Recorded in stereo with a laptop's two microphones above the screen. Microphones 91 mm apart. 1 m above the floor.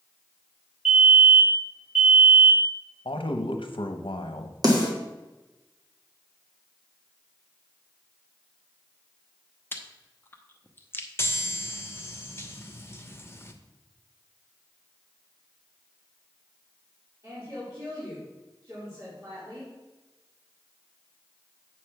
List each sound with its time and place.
0.8 s a fire alarm: 5° right (ahead or behind), 1.7 m
3.0 s a man speaking: 80° left, 0.9 m
4.6 s a snare drum: 45° right (ahead or behind), 2 m
9.7 s chewing: 25° left (ahead or behind), 0.9 m
11.2 s a chime: 25° left (ahead or behind), 0.7 m
17.2 s a woman speaking: 35° right (ahead or behind), 3.5 m